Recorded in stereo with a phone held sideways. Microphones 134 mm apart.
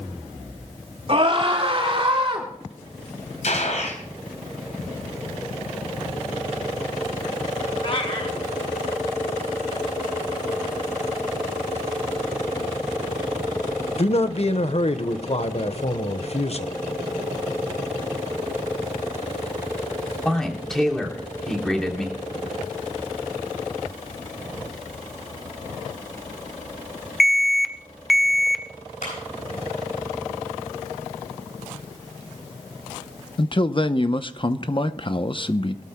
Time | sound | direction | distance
1.1 | a scream | 45° right (ahead or behind) | 3.5 m
3.4 | a gunshot | 60° left (ahead or behind) | 4 m
7.8 | a cat meowing | 45° left (ahead or behind) | 2.5 m
14.0 | a man speaking | 50° left (ahead or behind) | 1.0 m
20.2 | a man speaking | 5° left (ahead or behind) | 3 m
27.2 | an alarm | centre (ahead or behind) | 1.1 m
29.0 | a clap | 80° left | 10 m
33.4 | a man speaking | 40° left (ahead or behind) | 0.7 m